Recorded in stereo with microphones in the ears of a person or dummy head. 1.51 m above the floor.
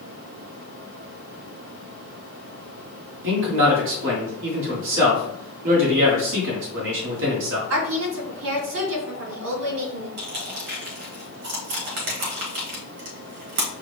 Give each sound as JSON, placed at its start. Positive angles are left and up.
{"t": 3.2, "sound": "a man speaking", "side_deg": -65, "distance_m": 1.4}
{"t": 7.7, "sound": "a woman speaking", "side_deg": -75, "distance_m": 2.0}
{"t": 10.2, "sound": "crushing", "side_deg": -45, "distance_m": 0.9}